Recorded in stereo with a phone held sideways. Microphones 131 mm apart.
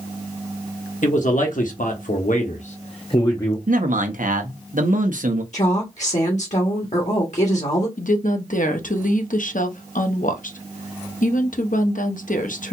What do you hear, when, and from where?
1.0 s a man speaking: 70° left (ahead or behind), 1.3 m; by 3.6 s 25° left (ahead or behind), 0.8 m
3.7 s a man speaking: 85° right, 0.8 m
5.5 s a woman speaking: 65° left (ahead or behind), 1.2 m
8.0 s a woman speaking: 80° left, 0.7 m